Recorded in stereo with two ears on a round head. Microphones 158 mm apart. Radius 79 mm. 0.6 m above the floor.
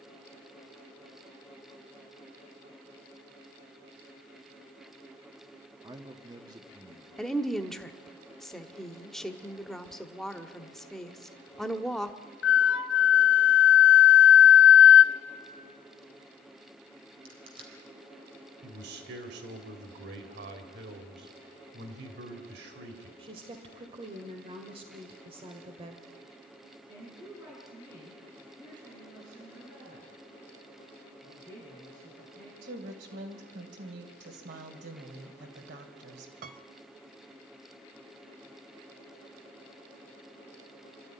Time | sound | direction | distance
5.8 | a man speaking | 20° right (ahead or behind) | 1.4 m
7.2 | a woman speaking | centre (ahead or behind) | 1.2 m
12.4 | a flute | 75° left (ahead or behind) | 0.6 m
17.2 | crushing | 35° right (ahead or behind) | 3.5 m
18.6 | a man speaking | 65° right (ahead or behind) | 2.5 m
23.2 | a woman speaking | 30° right (ahead or behind) | 2.0 m
26.9 | a woman speaking | 25° right (ahead or behind) | 7 m
32.6 | a woman speaking | 70° right (ahead or behind) | 3.5 m
36.4 | a piano | 50° right (ahead or behind) | 1.2 m